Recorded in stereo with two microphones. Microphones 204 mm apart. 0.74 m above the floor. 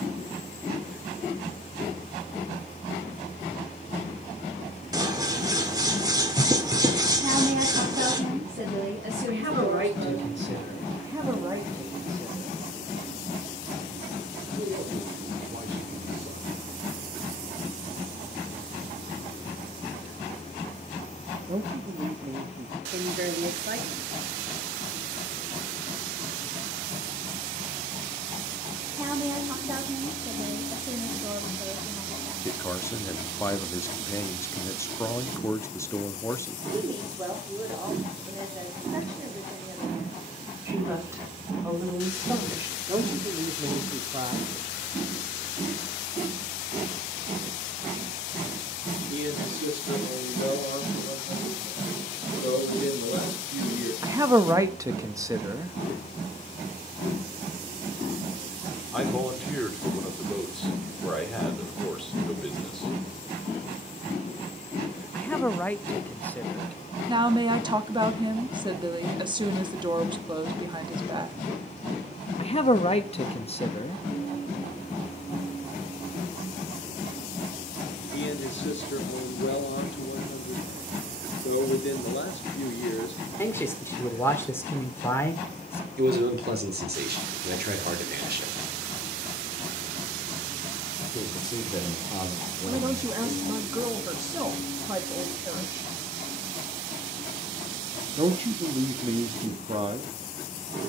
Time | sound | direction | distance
4.9 | scissors | 20° right (ahead or behind) | 1.6 m
7.2 | a woman speaking | 50° right (ahead or behind) | 4.5 m
9.3 | a man speaking | 65° right (ahead or behind) | 8 m
11.0 | a man speaking | 15° right (ahead or behind) | 1.5 m
14.6 | a man speaking | 50° right (ahead or behind) | 2 m
21.5 | a man speaking | 35° right (ahead or behind) | 0.8 m
22.9 | a woman speaking | 55° right (ahead or behind) | 1.3 m
29.0 | a woman speaking | 10° right (ahead or behind) | 1.4 m
32.5 | a man speaking | 15° left (ahead or behind) | 0.8 m
36.7 | a woman speaking | 20° right (ahead or behind) | 5.5 m
40.6 | a woman speaking | 10° right (ahead or behind) | 4 m
42.9 | a man speaking | 25° right (ahead or behind) | 1.7 m
49.1 | a man speaking | 80° right | 6 m
54.0 | a man speaking | 15° right (ahead or behind) | 0.8 m
58.9 | a man speaking | centre (ahead or behind) | 3 m
65.1 | a man speaking | 10° left (ahead or behind) | 0.6 m
67.1 | a woman speaking | 20° right (ahead or behind) | 1.0 m
72.4 | a man speaking | 30° left (ahead or behind) | 0.7 m
78.1 | a man speaking | 65° left (ahead or behind) | 1.5 m
83.4 | a man speaking | 10° left (ahead or behind) | 2 m
86.0 | a man speaking | 50° right (ahead or behind) | 2.5 m
91.1 | a man speaking | 20° left (ahead or behind) | 2.5 m
92.7 | a woman speaking | 15° right (ahead or behind) | 1.4 m
98.2 | a man speaking | 30° right (ahead or behind) | 1.2 m